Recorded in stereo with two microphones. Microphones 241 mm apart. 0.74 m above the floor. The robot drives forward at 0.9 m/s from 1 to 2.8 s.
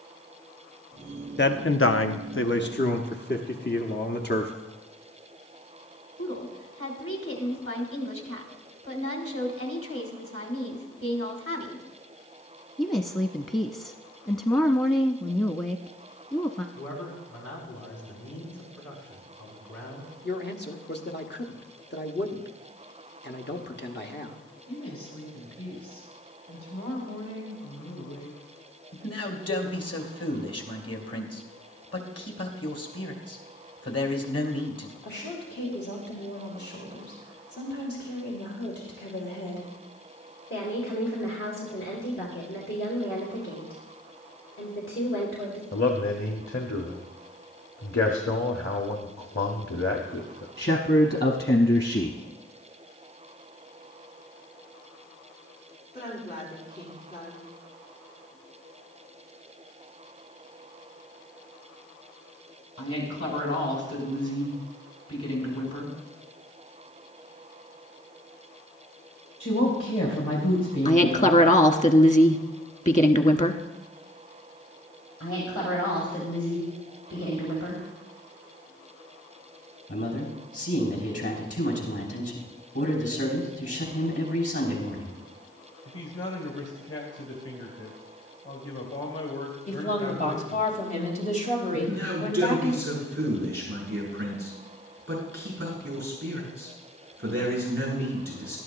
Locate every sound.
1.4 s a man speaking: 45° left (ahead or behind), 1.0 m
6.2 s a woman speaking: 65° left (ahead or behind), 3 m
12.8 s a woman speaking: 20° left (ahead or behind), 0.7 m
16.8 s a man speaking: 75° left (ahead or behind), 5.5 m
20.2 s a man speaking: 45° left (ahead or behind), 1.4 m
24.7 s a woman speaking: 75° left (ahead or behind), 4 m
28.9 s a man speaking: 75° left (ahead or behind), 3 m
35.0 s a woman speaking: 45° left (ahead or behind), 3 m
40.5 s a woman speaking: 55° left (ahead or behind), 2.5 m
45.7 s a man speaking: 65° left (ahead or behind), 1.5 m
50.6 s a man speaking: 40° left (ahead or behind), 1.1 m
55.9 s a woman speaking: 45° left (ahead or behind), 6 m
62.8 s a woman speaking: 85° left, 6.5 m
69.4 s a woman speaking: 70° left (ahead or behind), 3 m
70.8 s a woman speaking: 30° left (ahead or behind), 1.1 m
75.2 s a woman speaking: 80° left, 5 m
79.9 s a man speaking: 70° left (ahead or behind), 6 m
85.8 s a man speaking: 75° left (ahead or behind), 2.5 m
89.7 s a woman speaking: 30° left (ahead or behind), 4 m
91.7 s a man speaking: 50° right (ahead or behind), 8 m